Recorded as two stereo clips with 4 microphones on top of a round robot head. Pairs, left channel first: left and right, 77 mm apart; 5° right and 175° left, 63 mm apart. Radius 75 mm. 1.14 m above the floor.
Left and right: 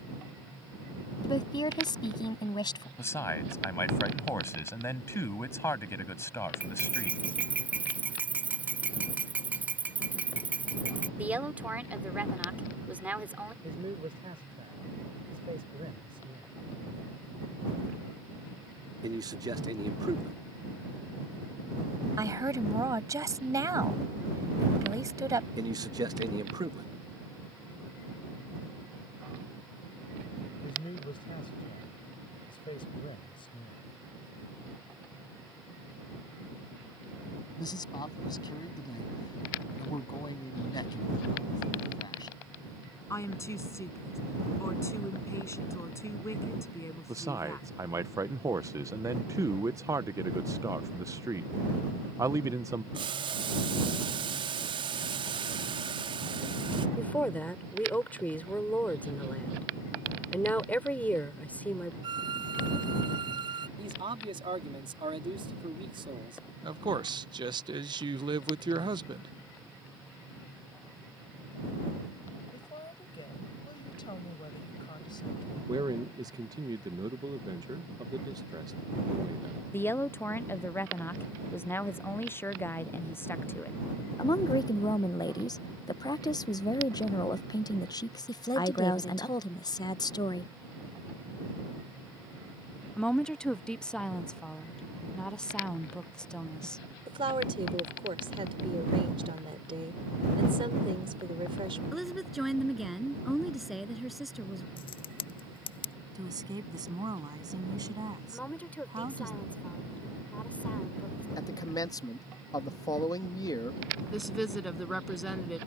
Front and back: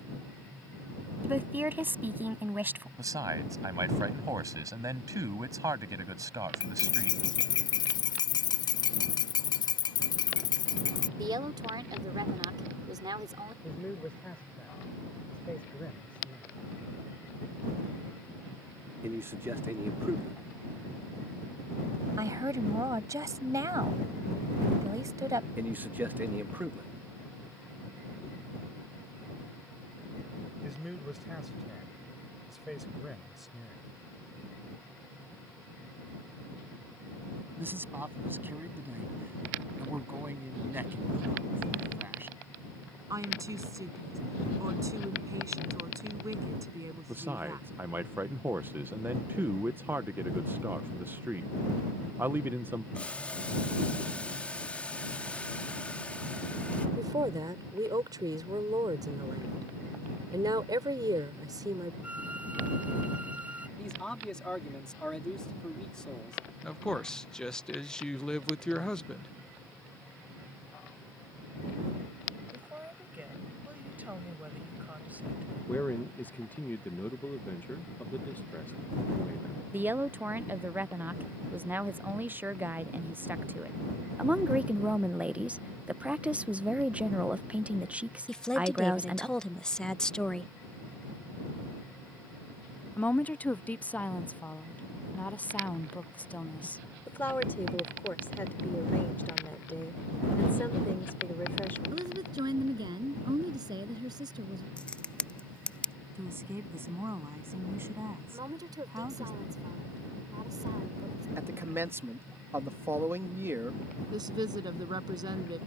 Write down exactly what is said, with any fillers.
You both feared his speaking and wished for. Besides, I might frighten horses, and then, too, it's hard to get a good start from the street. The yellow torrent of the Rethenach was now his only... His mood was pacified. His face grim. Can you suggest any improvement? I heard him roar just now. Billy stood up. Can you suggest any improvement? His mood was taciturn. His face grim and sneering. Missus Spofford was carried today, and we're going in neck and fashion. I am too stupid, or too impatient, or too wicked to be able to Besides, do that. I might frighten horses, and then, too, it's hard to get a good start from the street. I'll leave it in some... Before that, we oak trees were lords in the land. And now every year I see my... These obvious arguments are adduced for weak souls. Of course, just as you live with your husband. Before I begin, will you tell me whether you condescend? Wherein is continued the notable adventure of the distressed Wayman. The yellow torrent of the Rethenach was now his only sure guide, and he stuck to it. Among Greek and Roman ladies, the practice was very general of painting the cheeks, he fled eyebrows, to David and told him a sad story. A moment or two of deep silence followed. Not a sound broke the stillness. The flower table, of course, had to be arranged on that day, and some things for the refreshment. Elizabeth joined them again, only to say that her sister was... To escape this moralizing, we should ask. A moment or two of deep silence followed. Not a sound broke the stillness. At the commencement of the following year, this visit of the representative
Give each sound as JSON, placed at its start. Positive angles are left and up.
{"t": 1.2, "sound": "a woman speaking", "azimuth_deg": 120}
{"t": 3.0, "sound": "a man speaking", "azimuth_deg": 145}
{"t": 6.6, "sound": "cutlery clinking", "azimuth_deg": -15}
{"t": 11.2, "sound": "a woman speaking", "azimuth_deg": -160}
{"t": 13.6, "sound": "a man speaking", "azimuth_deg": -80}
{"t": 19.0, "sound": "a man speaking", "azimuth_deg": -120}
{"t": 22.2, "sound": "a woman speaking", "azimuth_deg": -135}
{"t": 25.6, "sound": "a man speaking", "azimuth_deg": -120}
{"t": 30.6, "sound": "a man speaking", "azimuth_deg": 90}
{"t": 37.6, "sound": "a man speaking", "azimuth_deg": 120}
{"t": 43.1, "sound": "a woman speaking", "azimuth_deg": 145}
{"t": 47.1, "sound": "a man speaking", "azimuth_deg": -130}
{"t": 52.9, "sound": "boiling", "azimuth_deg": -80}
{"t": 57.0, "sound": "a woman speaking", "azimuth_deg": 160}
{"t": 62.0, "sound": "a violin", "azimuth_deg": -110}
{"t": 63.8, "sound": "a man speaking", "azimuth_deg": -85}
{"t": 66.6, "sound": "a man speaking", "azimuth_deg": -80}
{"t": 72.5, "sound": "a woman speaking", "azimuth_deg": 115}
{"t": 75.7, "sound": "a man speaking", "azimuth_deg": -65}
{"t": 79.7, "sound": "a woman speaking", "azimuth_deg": 135}
{"t": 84.2, "sound": "a woman speaking", "azimuth_deg": 110}
{"t": 88.3, "sound": "a woman speaking", "azimuth_deg": 75}
{"t": 93.0, "sound": "a woman speaking", "azimuth_deg": 25}
{"t": 97.1, "sound": "a woman speaking", "azimuth_deg": -70}
{"t": 101.9, "sound": "a woman speaking", "azimuth_deg": -175}
{"t": 104.8, "sound": "a crack", "azimuth_deg": 70}
{"t": 106.2, "sound": "a woman speaking", "azimuth_deg": -120}
{"t": 108.3, "sound": "a woman speaking", "azimuth_deg": 160}
{"t": 111.4, "sound": "a man speaking", "azimuth_deg": 125}
{"t": 114.1, "sound": "a woman speaking", "azimuth_deg": 180}